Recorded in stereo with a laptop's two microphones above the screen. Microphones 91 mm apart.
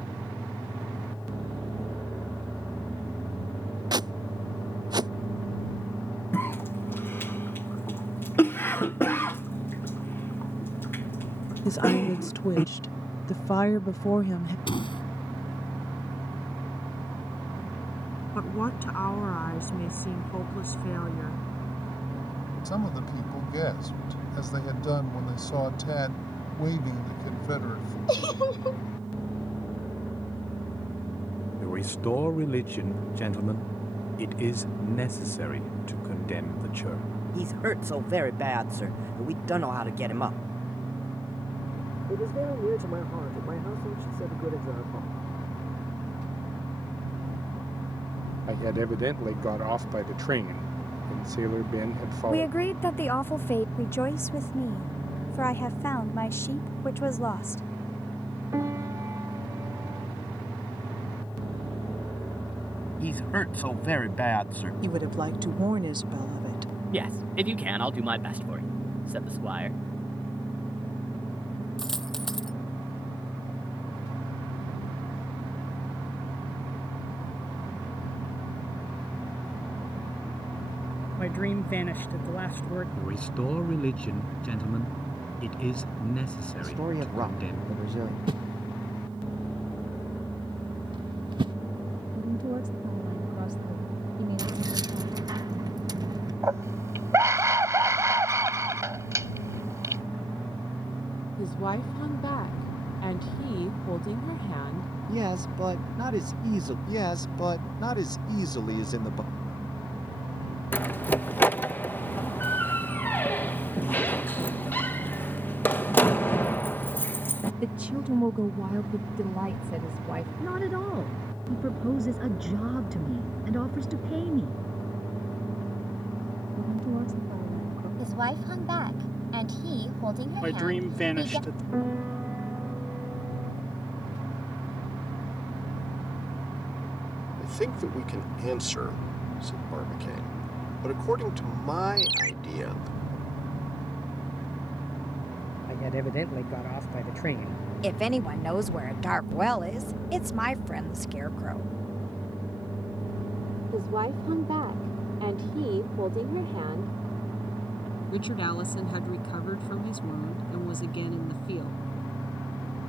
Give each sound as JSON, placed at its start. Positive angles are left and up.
{"t": 3.9, "sound": "footsteps", "side_deg": -50}
{"t": 6.3, "sound": "a cough", "side_deg": 25}
{"t": 11.7, "sound": "a woman speaking", "side_deg": 35}
{"t": 14.7, "sound": "a door slam", "side_deg": 65}
{"t": 18.4, "sound": "a woman speaking", "side_deg": 20}
{"t": 22.6, "sound": "a man speaking", "side_deg": 50}
{"t": 28.1, "sound": "a giggle", "side_deg": 50}
{"t": 31.6, "sound": "a man speaking", "side_deg": 25}
{"t": 37.3, "sound": "a man speaking", "side_deg": -30}
{"t": 42.1, "sound": "a man speaking", "side_deg": -30}
{"t": 48.5, "sound": "a man speaking", "side_deg": -45}
{"t": 52.3, "sound": "a woman speaking", "side_deg": 25}
{"t": 53.8, "sound": "a woman speaking", "side_deg": 30}
{"t": 58.5, "sound": "a piano", "side_deg": -35}
{"t": 63.0, "sound": "a man speaking", "side_deg": 20}
{"t": 64.8, "sound": "a woman speaking", "side_deg": -55}
{"t": 66.9, "sound": "a man speaking", "side_deg": -15}
{"t": 71.8, "sound": "a dropped coin", "side_deg": 5}
{"t": 81.2, "sound": "a man speaking", "side_deg": 20}
{"t": 83.0, "sound": "a man speaking", "side_deg": 10}
{"t": 86.6, "sound": "a man speaking", "side_deg": -45}
{"t": 88.3, "sound": "a whoosh", "side_deg": -65}
{"t": 92.2, "sound": "a woman speaking", "side_deg": -55}
{"t": 94.4, "sound": "keys jangling", "side_deg": -45}
{"t": 96.4, "sound": "a scream", "side_deg": -30}
{"t": 101.4, "sound": "a woman speaking", "side_deg": 55}
{"t": 105.1, "sound": "a man speaking", "side_deg": -50}
{"t": 106.9, "sound": "a man speaking", "side_deg": 50}
{"t": 110.7, "sound": "a door slam", "side_deg": 20}
{"t": 117.6, "sound": "a woman speaking", "side_deg": -20}
{"t": 120.4, "sound": "a woman speaking", "side_deg": -5}
{"t": 126.6, "sound": "a woman speaking", "side_deg": -75}
{"t": 128.0, "sound": "a woman speaking", "side_deg": -50}
{"t": 130.4, "sound": "a man speaking", "side_deg": 5}
{"t": 131.7, "sound": "a piano", "side_deg": -20}
{"t": 137.4, "sound": "a man speaking", "side_deg": -5}
{"t": 142.0, "sound": "a ringtone", "side_deg": -50}
{"t": 145.7, "sound": "a man speaking", "side_deg": 30}
{"t": 147.8, "sound": "a woman speaking", "side_deg": 0}
{"t": 153.7, "sound": "a woman speaking", "side_deg": -75}
{"t": 158.1, "sound": "a woman speaking", "side_deg": 70}